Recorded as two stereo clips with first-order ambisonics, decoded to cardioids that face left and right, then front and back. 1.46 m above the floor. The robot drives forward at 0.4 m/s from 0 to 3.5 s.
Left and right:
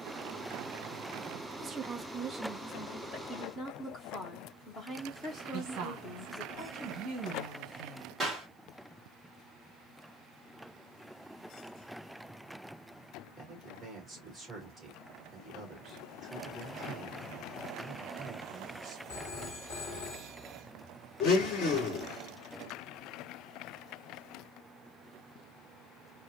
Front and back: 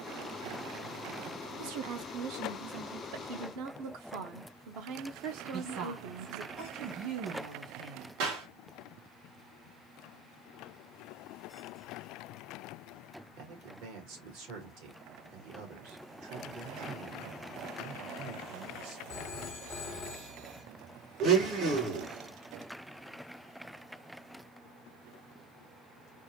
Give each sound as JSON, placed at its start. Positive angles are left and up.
{"t": 1.6, "sound": "a woman speaking", "azimuth_deg": -160, "distance_m": 0.7}
{"t": 3.1, "sound": "a woman speaking", "azimuth_deg": 155, "distance_m": 0.5}
{"t": 5.5, "sound": "a woman speaking", "azimuth_deg": -150, "distance_m": 2.0}
{"t": 8.2, "sound": "a clap", "azimuth_deg": 180, "distance_m": 1.6}
{"t": 13.4, "sound": "a man speaking", "azimuth_deg": 180, "distance_m": 1.7}
{"t": 19.1, "sound": "a phone ringing", "azimuth_deg": 75, "distance_m": 1.4}
{"t": 21.2, "sound": "a blender", "azimuth_deg": 130, "distance_m": 1.0}